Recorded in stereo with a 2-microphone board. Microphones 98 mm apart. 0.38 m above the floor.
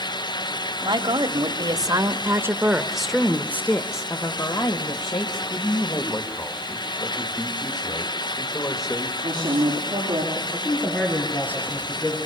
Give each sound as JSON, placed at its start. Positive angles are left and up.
{"t": 0.8, "sound": "a woman speaking", "side_deg": -55, "distance_m": 1.6}
{"t": 5.5, "sound": "a man speaking", "side_deg": 40, "distance_m": 1.8}
{"t": 9.2, "sound": "a woman speaking", "side_deg": -45, "distance_m": 5.5}
{"t": 10.5, "sound": "a man speaking", "side_deg": 15, "distance_m": 8.0}